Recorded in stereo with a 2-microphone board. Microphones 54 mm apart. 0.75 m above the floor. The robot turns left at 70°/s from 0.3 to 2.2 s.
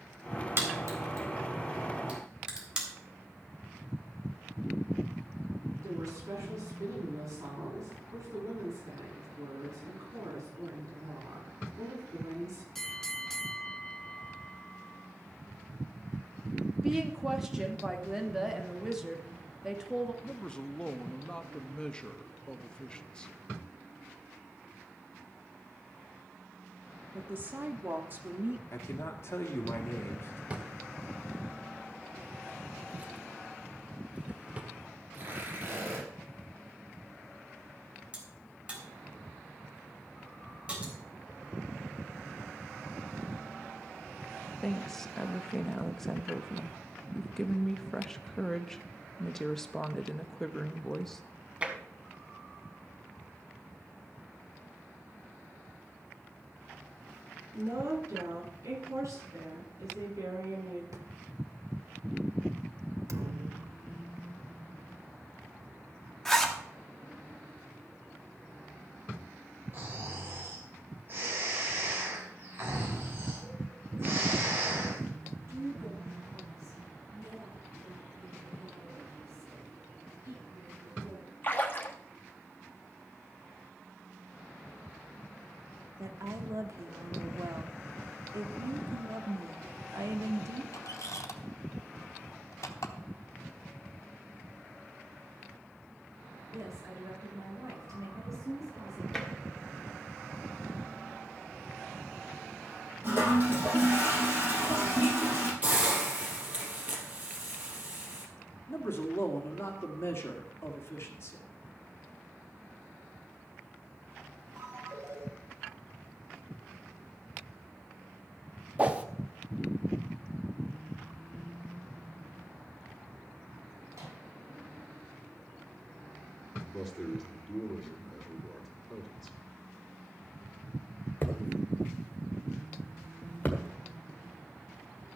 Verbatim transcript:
There were special spinning wheel songs, which the women's band, words, and chorus learned to rock, full of feelings. Being questioned by Glinda and the wizard, they told them numbers alone are not the measure of efficiency. But the sidewalks were neat. I cannot tell you my name. Thanks, Agrafena Alexandrovna. You've given me fresh courage, Mitya responded in a quivering voice. No doubt, a horse fair is a very amusing. That I love you very well. If you can love me, I am indeed. Yes, I directed my wife to make up as soon as possible. Numbers alone are not the measure of efficiency. Thus there is the dualism as regards potency.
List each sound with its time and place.
0.6 s a crack: 45° right (ahead or behind), 4 m; by 2.9 s 20° right (ahead or behind), 4 m
5.8 s a woman speaking: 70° right (ahead or behind), 7.5 m
12.8 s a bell: 5° left (ahead or behind), 1.3 m
16.8 s a woman speaking: 10° right (ahead or behind), 1.5 m
20.2 s a man speaking: 20° left (ahead or behind), 0.7 m
27.1 s a woman speaking: 35° right (ahead or behind), 1.1 m
28.7 s a man speaking: 50° left (ahead or behind), 1.3 m
30.5 s a drawer: 25° right (ahead or behind), 1.2 m
35.1 s tearing paper: 45° right (ahead or behind), 6 m
38.1 s a crack: 25° right (ahead or behind), 3 m
44.6 s a woman speaking: 10° left (ahead or behind), 0.8 m
51.6 s tapping: 20° right (ahead or behind), 1.4 m
57.5 s a woman speaking: 75° right (ahead or behind), 7 m
60.9 s a drawer: 75° right (ahead or behind), 1.0 m
63.1 s a thud: 60° right (ahead or behind), 0.8 m
66.2 s a zipper: 5° left (ahead or behind), 1.7 m
69.7 s snoring: 45° right (ahead or behind), 4 m
75.2 s a woman speaking: 60° right (ahead or behind), 7 m
81.4 s a splash: 40° left (ahead or behind), 1.4 m
86.0 s a woman speaking: 70° right (ahead or behind), 1.2 m
90.7 s a squeak: 70° left (ahead or behind), 1.0 m
96.5 s a woman speaking: 75° right (ahead or behind), 8 m
99.1 s tapping: 10° left (ahead or behind), 1.7 m
103.0 s a toilet flushing: 40° right (ahead or behind), 5 m
105.6 s a hiss: 30° right (ahead or behind), 3.5 m
108.7 s a man speaking: 50° left (ahead or behind), 1.7 m
114.6 s a ringtone: 55° right (ahead or behind), 2.5 m
118.8 s a whoosh: 25° right (ahead or behind), 0.8 m
123.9 s a microwave: 65° right (ahead or behind), 4 m
126.7 s a man speaking: 5° left (ahead or behind), 2 m
131.2 s hammering: 35° left (ahead or behind), 1.4 m